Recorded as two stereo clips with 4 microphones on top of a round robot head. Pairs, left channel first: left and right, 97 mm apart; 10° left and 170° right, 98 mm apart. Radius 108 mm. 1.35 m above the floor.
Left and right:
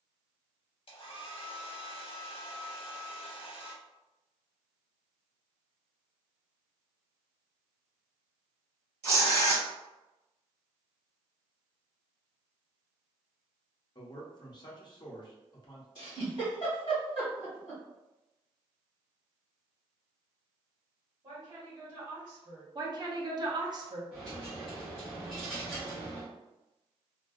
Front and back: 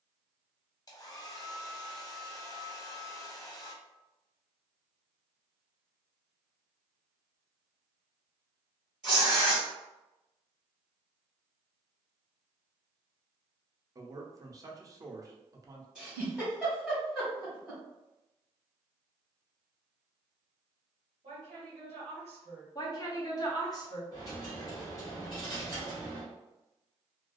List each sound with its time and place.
0.9 s a hair dryer: 60° left, 0.6 m
9.0 s tearing paper: 85° right, 1.4 m
13.9 s a man speaking: 135° left, 0.7 m
15.9 s a giggle: 110° left, 1.2 m
21.2 s a woman speaking: 145° right, 1.4 m
22.8 s a woman speaking: 45° right, 0.8 m
24.1 s a dropped coin: 5° left, 0.7 m